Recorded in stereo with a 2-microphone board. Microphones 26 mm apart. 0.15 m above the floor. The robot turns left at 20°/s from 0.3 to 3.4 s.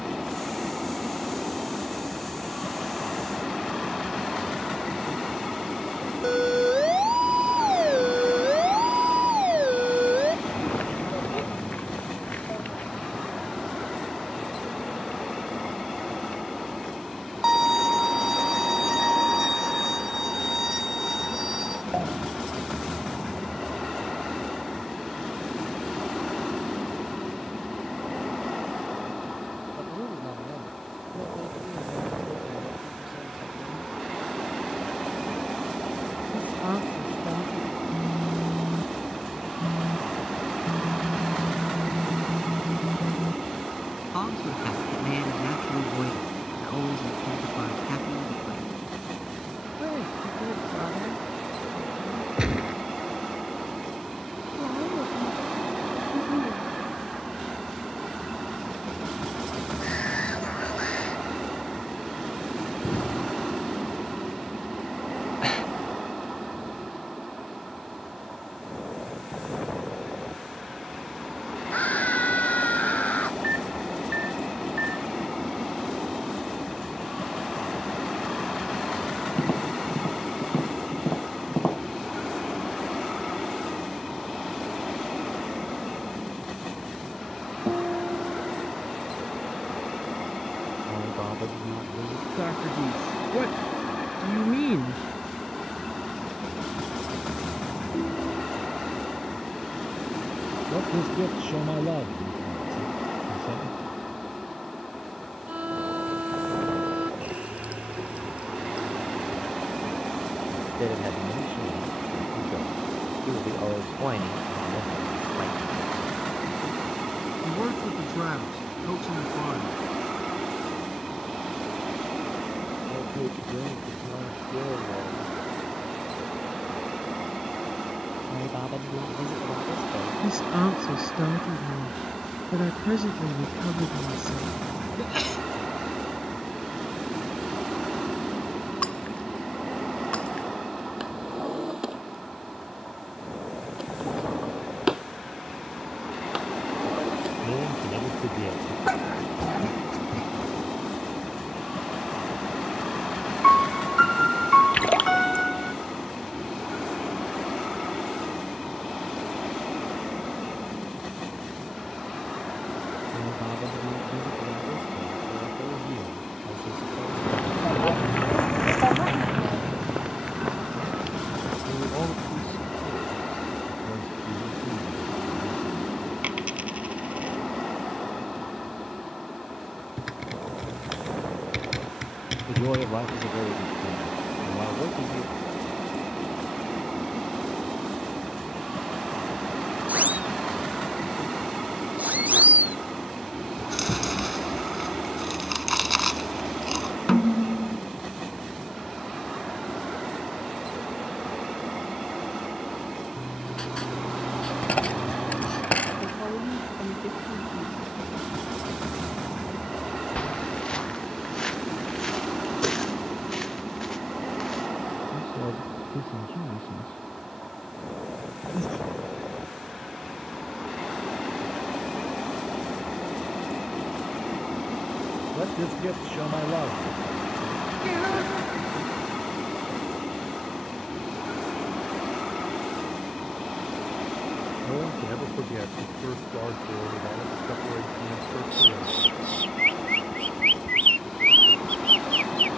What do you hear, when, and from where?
6.2 s a siren: 30° right (ahead or behind); by 10.3 s 60° right (ahead or behind)
10.4 s footsteps: 75° left (ahead or behind); by 18.4 s 80° left
17.4 s a violin: 20° right (ahead or behind)
21.9 s a pop: 50° right (ahead or behind)
29.8 s a man speaking: 5° right (ahead or behind)
36.3 s a woman speaking: 75° right (ahead or behind)
37.7 s a phone buzzing: centre (ahead or behind)
44.1 s a man speaking: 25° left (ahead or behind)
49.8 s a woman speaking: 85° right
52.4 s a gunshot: 30° right (ahead or behind)
54.6 s a woman speaking: 75° right (ahead or behind)
59.8 s a shout: 40° left (ahead or behind)
62.8 s an explosion: 80° left
65.4 s breathing: 30° left (ahead or behind)
71.7 s a scream: 70° left (ahead or behind)
73.4 s a microwave: 70° right (ahead or behind)
79.3 s tapping: 45° left (ahead or behind)
87.7 s a guitar: 75° right (ahead or behind)
90.9 s a man speaking: 65° right (ahead or behind)
92.4 s a man speaking: 25° left (ahead or behind)
97.9 s a ringtone: 30° left (ahead or behind)
100.7 s a man speaking: 25° right (ahead or behind)
105.5 s a violin: 65° right (ahead or behind)
107.2 s a running tap: 65° right (ahead or behind)
110.5 s a man speaking: 65° right (ahead or behind)
117.4 s a man speaking: 15° right (ahead or behind)
122.9 s a man speaking: 70° right (ahead or behind)
128.3 s a man speaking: 45° right (ahead or behind)
130.2 s a woman speaking: 30° right (ahead or behind)
135.0 s a sneeze: 5° left (ahead or behind)
138.8 s breaking glass: 50° left (ahead or behind)
141.0 s a drawer: 25° right (ahead or behind)
147.4 s a man speaking: 30° left (ahead or behind)
148.8 s a dog barking: 5° left (ahead or behind)
153.4 s a piano: 5° left (ahead or behind)
154.7 s a splash: 55° left (ahead or behind)
163.1 s a man speaking: 50° right (ahead or behind)
167.1 s footsteps: 80° left; by 171.6 s 45° right (ahead or behind)
171.7 s a man speaking: 65° left (ahead or behind)
176.2 s a dropped coin: 60° right (ahead or behind)
180.0 s typing on a keyboard: 10° right (ahead or behind)
182.5 s a man speaking: 55° left (ahead or behind)
189.9 s a siren: 70° right (ahead or behind); by 192.8 s 80° right
193.6 s chewing: centre (ahead or behind)
197.1 s a snare drum: 20° left (ahead or behind)
203.2 s writing: 30° left (ahead or behind)
204.6 s a dropped coin: 70° left (ahead or behind)
206.0 s a woman speaking: centre (ahead or behind)
210.2 s footsteps: 45° left (ahead or behind); by 214.7 s 15° left (ahead or behind)
215.1 s a man speaking: 50° left (ahead or behind)
218.5 s breathing: 25° left (ahead or behind)
225.3 s a man speaking: 20° right (ahead or behind)
227.8 s singing: 30° right (ahead or behind)
234.6 s a man speaking: 45° left (ahead or behind)
238.5 s a bird: 65° left (ahead or behind)